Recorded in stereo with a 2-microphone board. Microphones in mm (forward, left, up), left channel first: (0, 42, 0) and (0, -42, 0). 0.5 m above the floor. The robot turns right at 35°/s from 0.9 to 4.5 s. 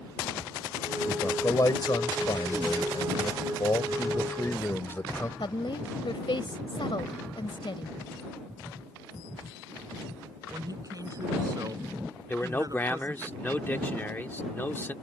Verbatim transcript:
We've got the lights on finally, and we look all through the three rooms that come. Suddenly, her face settled and steady. When he came to himself, there were no grammars, no dictionaries, no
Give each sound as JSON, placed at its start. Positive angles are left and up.
{"t": 1.1, "sound": "a man speaking", "azimuth_deg": 30}
{"t": 5.4, "sound": "a woman speaking", "side_deg": 70}
{"t": 10.5, "sound": "a man speaking", "side_deg": -45}
{"t": 12.3, "sound": "a man speaking", "side_deg": 25}